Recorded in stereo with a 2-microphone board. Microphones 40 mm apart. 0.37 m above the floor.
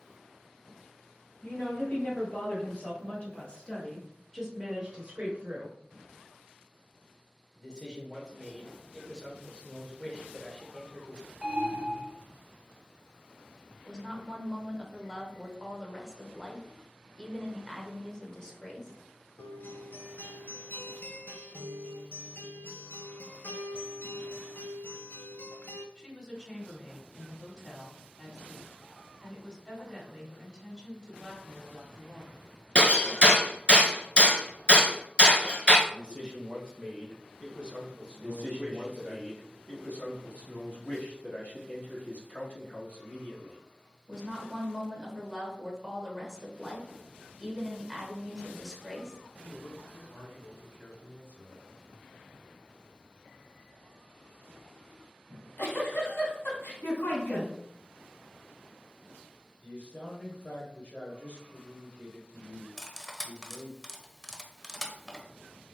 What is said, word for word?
You know, Hippie never bothered himself much about study, just managed to scrape through. The decision once made, it was Uncle Snow's wish that I should enter his. Was not one moment of her love worth all the rest of life, even in the agonies of disgrace? She was a chambermaid in a hotel at Heath, and it was evidently her intention to blackmail Doctor Walker. The decision once made, it was Uncle Snow's wish that I, it was Uncle Snow's wish that I should enter his counting house immediately. Was not one moment of her love worth all the rest of life, even in the agonies of disgrace? You're quite good. The astounding fact which I have just communicated to you is made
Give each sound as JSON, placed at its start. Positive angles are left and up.
{"t": 1.4, "sound": "a woman speaking", "side_deg": 55, "distance_m": 2.5}
{"t": 7.6, "sound": "a man speaking", "side_deg": 20, "distance_m": 1.2}
{"t": 11.4, "sound": "an alarm", "side_deg": -25, "distance_m": 1.3}
{"t": 13.8, "sound": "a woman speaking", "side_deg": 15, "distance_m": 0.9}
{"t": 19.4, "sound": "a guitar", "side_deg": 65, "distance_m": 0.7}
{"t": 25.9, "sound": "a woman speaking", "side_deg": 25, "distance_m": 1.7}
{"t": 32.8, "sound": "hammering", "side_deg": 30, "distance_m": 1.1}
{"t": 35.9, "sound": "a man speaking", "side_deg": -20, "distance_m": 1.2}
{"t": 38.1, "sound": "a man speaking", "side_deg": 50, "distance_m": 2.0}
{"t": 44.1, "sound": "a woman speaking", "side_deg": 5, "distance_m": 1.4}
{"t": 49.4, "sound": "a man speaking", "side_deg": 65, "distance_m": 2.5}
{"t": 55.3, "sound": "a giggle", "side_deg": 70, "distance_m": 2.5}
{"t": 59.6, "sound": "a man speaking", "side_deg": 45, "distance_m": 1.5}
{"t": 62.8, "sound": "cutlery clinking", "side_deg": 10, "distance_m": 0.7}